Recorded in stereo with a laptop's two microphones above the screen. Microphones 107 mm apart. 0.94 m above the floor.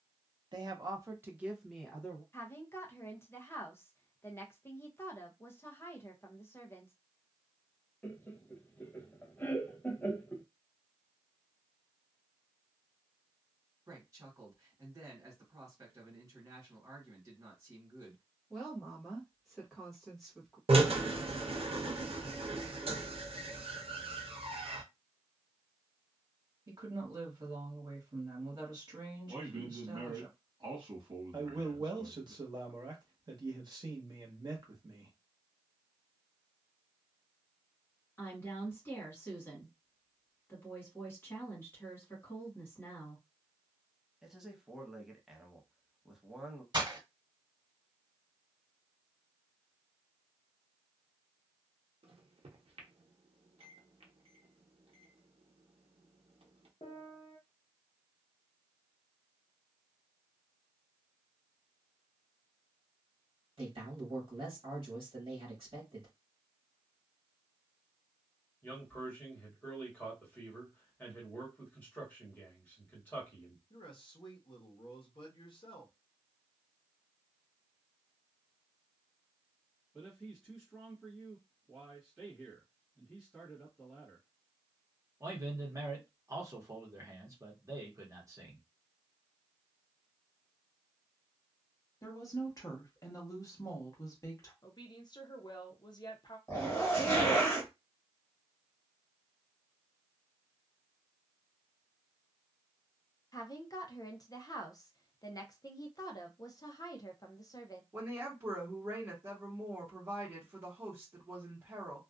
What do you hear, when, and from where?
0.5 s a woman speaking: 45° right (ahead or behind), 0.7 m; by 2.2 s 15° left (ahead or behind), 0.7 m
2.3 s a woman speaking: 25° left (ahead or behind), 0.6 m
8.0 s laughter: 15° left (ahead or behind), 0.6 m
13.9 s a woman speaking: 30° right (ahead or behind), 1.3 m
18.5 s a woman speaking: centre (ahead or behind), 1.1 m
20.7 s a drill: 60° right (ahead or behind), 0.5 m
26.7 s a woman speaking: 45° right (ahead or behind), 1.5 m
29.3 s a man speaking: 45° right (ahead or behind), 1.5 m
31.3 s a man speaking: 45° right (ahead or behind), 1.1 m
38.2 s a woman speaking: 20° left (ahead or behind), 1.5 m
44.2 s a man speaking: 5° right (ahead or behind), 1.0 m
46.7 s breaking glass: 45° right (ahead or behind), 1.1 m
52.0 s a microwave: 65° right (ahead or behind), 0.7 m
56.8 s a piano: 65° left (ahead or behind), 0.9 m
63.6 s a man speaking: 45° right (ahead or behind), 1.3 m
68.6 s a man speaking: 15° left (ahead or behind), 1.3 m
73.7 s a man speaking: 50° left (ahead or behind), 0.9 m
79.9 s a man speaking: 5° left (ahead or behind), 1.2 m
85.2 s a man speaking: 30° right (ahead or behind), 1.0 m
92.0 s a woman speaking: 35° left (ahead or behind), 1.0 m
94.6 s a woman speaking: 40° left (ahead or behind), 0.6 m
96.5 s a zipper: 25° left (ahead or behind), 1.5 m
103.3 s a woman speaking: 35° left (ahead or behind), 0.6 m
107.9 s a woman speaking: 25° right (ahead or behind), 1.1 m